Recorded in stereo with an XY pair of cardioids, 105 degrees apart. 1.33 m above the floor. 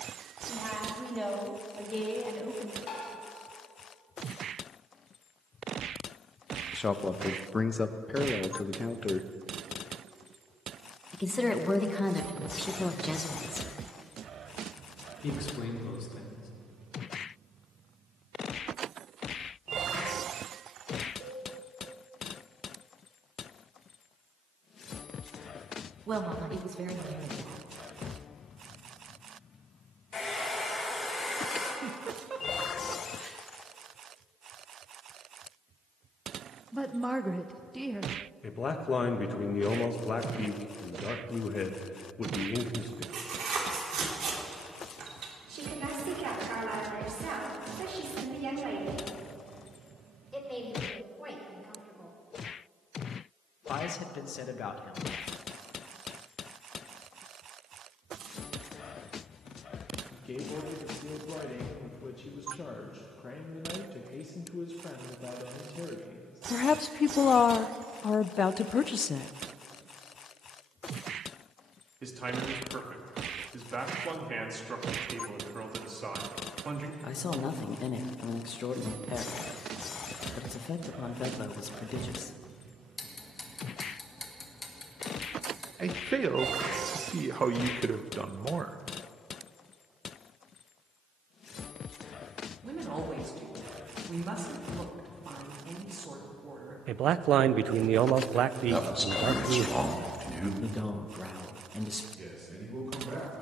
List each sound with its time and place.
0.5 s a woman speaking: 5° right, 3 m; by 2.8 s 30° left, 2.5 m
2.9 s tapping: 65° left, 3.5 m
6.7 s a man speaking: 35° left, 0.9 m
11.1 s a woman speaking: 20° left, 1.4 m
15.2 s a man speaking: 65° left, 2.5 m
21.2 s a cowbell: 70° right, 4.5 m
26.1 s a woman speaking: 45° right, 1.6 m
30.1 s a hair dryer: 45° left, 4 m
31.8 s a giggle: 40° right, 0.9 m
36.7 s a woman speaking: 5° right, 0.7 m
38.4 s a man speaking: 45° left, 1.3 m
43.1 s tearing paper: 55° right, 3 m
45.5 s a woman speaking: 65° right, 4 m
50.3 s a woman speaking: straight ahead, 4.5 m
53.7 s a man speaking: 70° left, 1.2 m
60.1 s a man speaking: 40° left, 1.3 m
66.5 s a woman speaking: 45° left, 0.5 m
72.0 s a man speaking: 35° right, 2.5 m
77.0 s a man speaking: 55° left, 1.2 m
83.0 s ticking: 40° left, 2.5 m
85.8 s a man speaking: 35° right, 0.7 m
92.6 s a woman speaking: 40° right, 3 m
96.9 s a man speaking: 65° right, 0.6 m
98.7 s a man speaking: straight ahead, 1.9 m
100.6 s a man speaking: 15° left, 1.1 m
102.1 s a man speaking: 40° right, 5.5 m